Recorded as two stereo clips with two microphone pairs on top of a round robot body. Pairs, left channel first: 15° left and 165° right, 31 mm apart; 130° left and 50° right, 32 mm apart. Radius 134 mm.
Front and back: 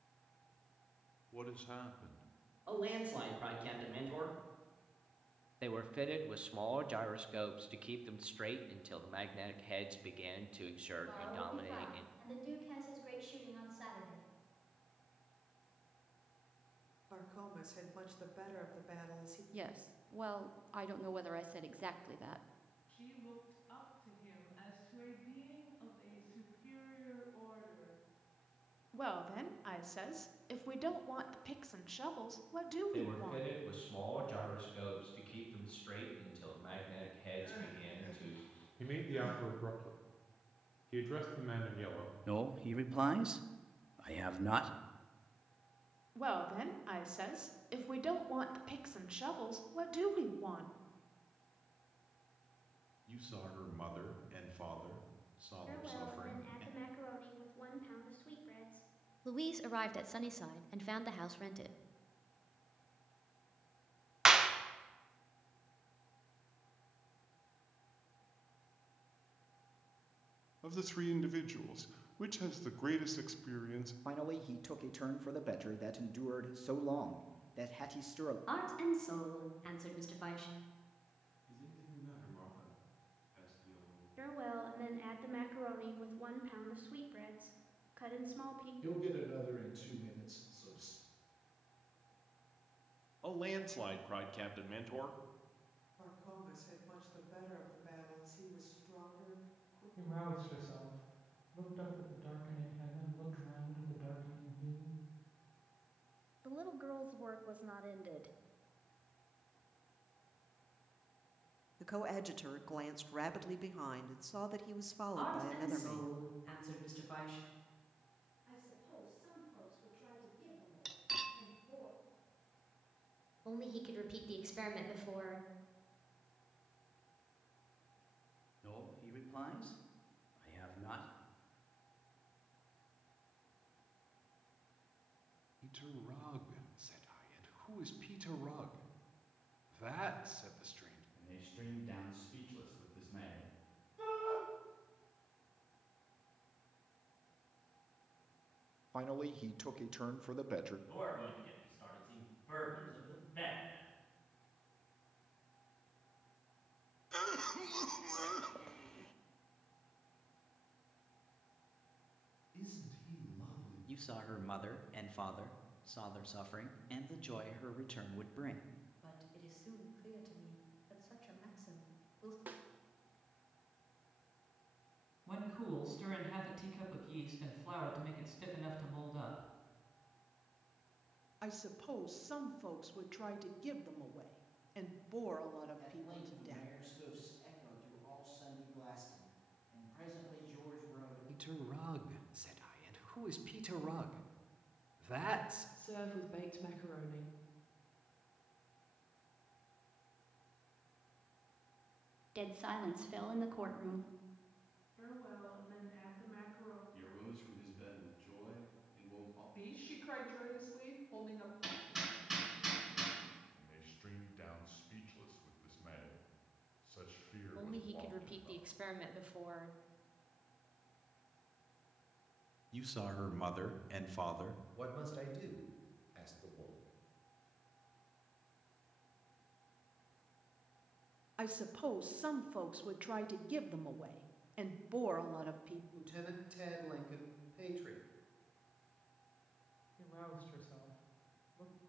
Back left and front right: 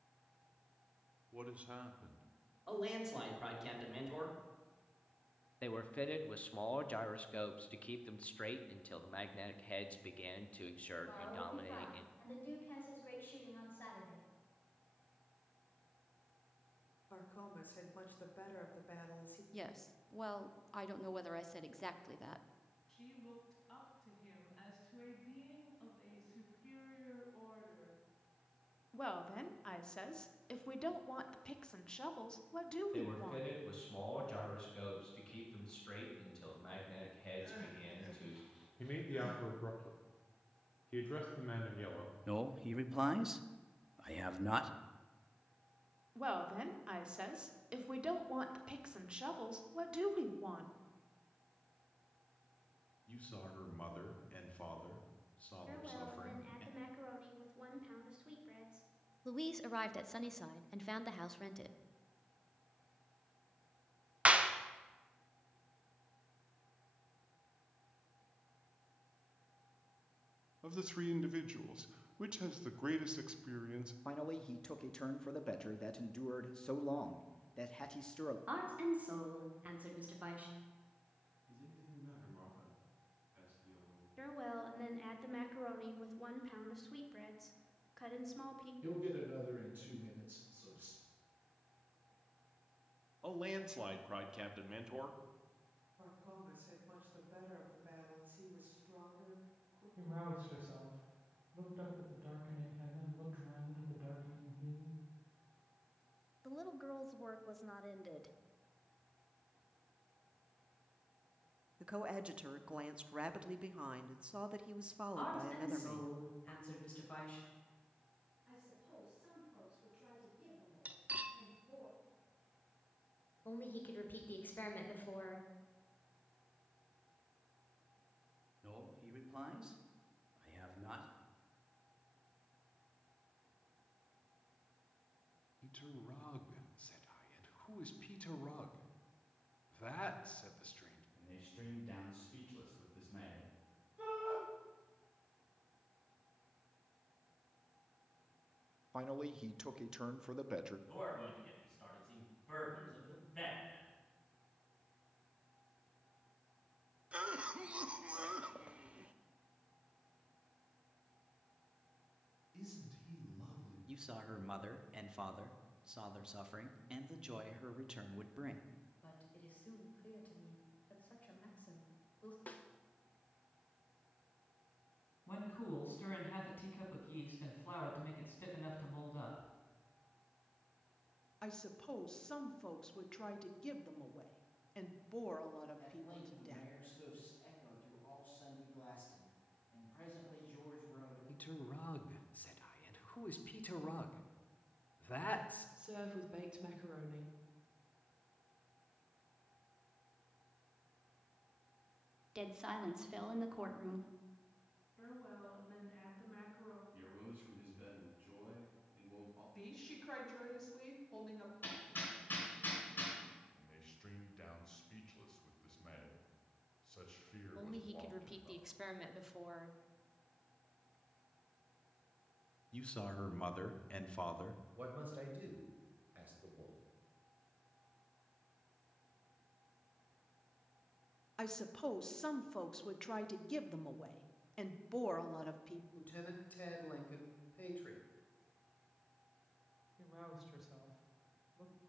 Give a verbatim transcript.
What has happened? A landslide, cried Captain Mentor. They were fitted with smaller gyroscopes to keep them straight until the magnetic heads began to exert a Well, we'll be dominating in- fine. And the Duke has his great shooting on Saturday. Barcomas had much the better of the battle as he... Yes, well, I don't know whether I said exactly that. She looked up to him as to a being of a superior order. Well then, I says, if we don't want the picks and shovels, what do They we were want? fitted with small gyroscopes to keep them straight until the magnetic heads began to... He made the offer abruptly. He addressed the man in yellow. No, he replies, I have not. Well then, I says, if we don't want the picks and shovels, what do we want? You saw her mother and father, saw them Farewell, and then suffering. add the macaroni with one pound of sweetbreads. Louise arrived at Sunnyside and found the house rented. Of the three individuals, which has the greatest experience? Finally, he took a turn for the better that endured so long, that had he stirred... Heart and soul, answered Mister Fyshe. Is anything the matter, Martha? Asked Yellow. Farewell, and then add the macaroni with one pound of sweetbreads, cut in small pieces. He'll get another in two minutes, so... A landslide, cried Captain Mentor. Barcomas had much the better of the battle as he was stronger, quicker... He roused herself, looked up at the darkening heaven, looked round at the darkening moon. The little girl's work was not ended. The coadjutor glanced rapidly behind and saw that he was followed Heart by another and soul, man. Answered Mister Fyshe. I suppose some folks would try to give them a and boy. Only he could repeat the experiment before. No, he replies, I have not. Peter Rugg, said I, and who is Peter Rugg? That, said the stranger. And they streamed down speechless with dismay. Finally, he took a turn for the better. You're going to get me started seeing versions of the Batman. Isn't he lovely? You saw her mother and father, saw their suffering, and the joy her return would bring. But it is soon clear to me that such a maxim will... When cool, stir in half a teacup of yeast and flour to make it stiff enough to mold up. I suppose some folks would try to give them away and bore a lot of that people to death. Gyroscopes echoed through all Sunday Glaston, and presently George rode... Peter Rugg, said I, and who is Peter Rugg? That's... Serve with baked macaroni. Dead silence fell in the courtroom. Farewell, and then add the macaroni. He arose from his bed with joy and woke all... These, she cried joyously, holding up... And they streamed down speechless with dismay. Such fear Only he could repeat the experiment before. You saw her mother and father. What must I do? Asked the wolf. I suppose some folks would try to give them away and bore a lot of people. Lieutenant Tad Lincoln, Patriot. He roused herself. Looked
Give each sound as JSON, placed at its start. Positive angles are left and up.
{"t": 1.3, "sound": "a man speaking", "azimuth_deg": -15, "distance_m": 1.1}
{"t": 2.7, "sound": "a man speaking", "azimuth_deg": -125, "distance_m": 2.5}
{"t": 5.6, "sound": "a man speaking", "azimuth_deg": 140, "distance_m": 0.9}
{"t": 11.0, "sound": "a woman speaking", "azimuth_deg": 110, "distance_m": 3.5}
{"t": 17.1, "sound": "a woman speaking", "azimuth_deg": 130, "distance_m": 1.7}
{"t": 19.5, "sound": "a woman speaking", "azimuth_deg": -160, "distance_m": 0.9}
{"t": 22.9, "sound": "a woman speaking", "azimuth_deg": 50, "distance_m": 4.0}
{"t": 28.9, "sound": "a woman speaking", "azimuth_deg": 75, "distance_m": 1.0}
{"t": 32.9, "sound": "a man speaking", "azimuth_deg": 60, "distance_m": 3.5}
{"t": 37.4, "sound": "crying", "azimuth_deg": 20, "distance_m": 2.5}
{"t": 38.8, "sound": "a man speaking", "azimuth_deg": 90, "distance_m": 1.4}
{"t": 42.3, "sound": "a man speaking", "azimuth_deg": -110, "distance_m": 0.8}
{"t": 46.1, "sound": "a woman speaking", "azimuth_deg": -105, "distance_m": 1.3}
{"t": 53.1, "sound": "a man speaking", "azimuth_deg": 150, "distance_m": 1.8}
{"t": 55.7, "sound": "a woman speaking", "azimuth_deg": 5, "distance_m": 2.0}
{"t": 59.2, "sound": "a woman speaking", "azimuth_deg": 55, "distance_m": 0.8}
{"t": 64.2, "sound": "a clap", "azimuth_deg": -95, "distance_m": 0.9}
{"t": 70.6, "sound": "a man speaking", "azimuth_deg": -45, "distance_m": 1.0}
{"t": 74.0, "sound": "a man speaking", "azimuth_deg": 95, "distance_m": 0.8}
{"t": 78.5, "sound": "a woman speaking", "azimuth_deg": -45, "distance_m": 1.8}
{"t": 81.5, "sound": "a man speaking", "azimuth_deg": -65, "distance_m": 5.5}
{"t": 84.2, "sound": "a woman speaking", "azimuth_deg": -145, "distance_m": 1.6}
{"t": 88.8, "sound": "a man speaking", "azimuth_deg": -75, "distance_m": 5.0}
{"t": 93.2, "sound": "a man speaking", "azimuth_deg": -15, "distance_m": 1.2}
{"t": 96.0, "sound": "a woman speaking", "azimuth_deg": -75, "distance_m": 3.0}
{"t": 100.0, "sound": "a woman speaking", "azimuth_deg": -70, "distance_m": 2.5}
{"t": 106.4, "sound": "a woman speaking", "azimuth_deg": -145, "distance_m": 1.0}
{"t": 111.8, "sound": "a woman speaking", "azimuth_deg": -60, "distance_m": 0.9}
{"t": 115.2, "sound": "a woman speaking", "azimuth_deg": 75, "distance_m": 3.0}
{"t": 118.5, "sound": "a woman speaking", "azimuth_deg": -120, "distance_m": 4.0}
{"t": 120.8, "sound": "cutlery clinking", "azimuth_deg": -80, "distance_m": 0.7}
{"t": 123.5, "sound": "a woman speaking", "azimuth_deg": 120, "distance_m": 1.7}
{"t": 128.6, "sound": "a man speaking", "azimuth_deg": 5, "distance_m": 1.6}
{"t": 135.6, "sound": "a man speaking", "azimuth_deg": 150, "distance_m": 1.1}
{"t": 141.2, "sound": "a man speaking", "azimuth_deg": 65, "distance_m": 3.0}
{"t": 144.0, "sound": "a shout", "azimuth_deg": -100, "distance_m": 3.0}
{"t": 148.9, "sound": "a man speaking", "azimuth_deg": -105, "distance_m": 0.8}
{"t": 150.9, "sound": "a man speaking", "azimuth_deg": 45, "distance_m": 4.5}
{"t": 157.1, "sound": "a cough", "azimuth_deg": -30, "distance_m": 0.9}
{"t": 162.5, "sound": "a man speaking", "azimuth_deg": 25, "distance_m": 2.5}
{"t": 163.9, "sound": "a man speaking", "azimuth_deg": 5, "distance_m": 1.1}
{"t": 169.0, "sound": "a woman speaking", "azimuth_deg": 90, "distance_m": 3.0}
{"t": 172.5, "sound": "a snare drum", "azimuth_deg": 165, "distance_m": 0.7}
{"t": 175.3, "sound": "a man speaking", "azimuth_deg": 115, "distance_m": 3.5}
{"t": 181.4, "sound": "a woman speaking", "azimuth_deg": 85, "distance_m": 1.1}
{"t": 185.8, "sound": "a man speaking", "azimuth_deg": 95, "distance_m": 4.0}
{"t": 191.3, "sound": "a man speaking", "azimuth_deg": 140, "distance_m": 1.1}
{"t": 195.8, "sound": "a woman speaking", "azimuth_deg": 0, "distance_m": 1.9}
{"t": 202.3, "sound": "a woman speaking", "azimuth_deg": -115, "distance_m": 1.3}
{"t": 205.0, "sound": "a woman speaking", "azimuth_deg": 50, "distance_m": 4.5}
{"t": 206.9, "sound": "a man speaking", "azimuth_deg": -65, "distance_m": 5.0}
{"t": 209.6, "sound": "a woman speaking", "azimuth_deg": 45, "distance_m": 3.5}
{"t": 211.6, "sound": "hammering", "azimuth_deg": 105, "distance_m": 3.5}
{"t": 213.6, "sound": "a man speaking", "azimuth_deg": 55, "distance_m": 2.0}
{"t": 217.6, "sound": "a woman speaking", "azimuth_deg": -125, "distance_m": 1.2}
{"t": 222.7, "sound": "a man speaking", "azimuth_deg": 90, "distance_m": 1.0}
{"t": 224.8, "sound": "a man speaking", "azimuth_deg": -80, "distance_m": 2.5}
{"t": 231.4, "sound": "a woman speaking", "azimuth_deg": -170, "distance_m": 1.0}
{"t": 235.9, "sound": "a man speaking", "azimuth_deg": 145, "distance_m": 2.0}
{"t": 240.0, "sound": "a woman speaking", "azimuth_deg": 30, "distance_m": 2.0}